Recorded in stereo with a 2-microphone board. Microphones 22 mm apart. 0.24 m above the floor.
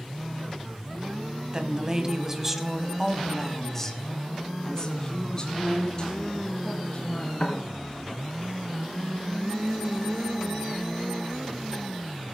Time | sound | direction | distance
1.5 | a woman speaking | 35° right (ahead or behind) | 1.1 m
7.4 | knocking | 35° left (ahead or behind) | 2.5 m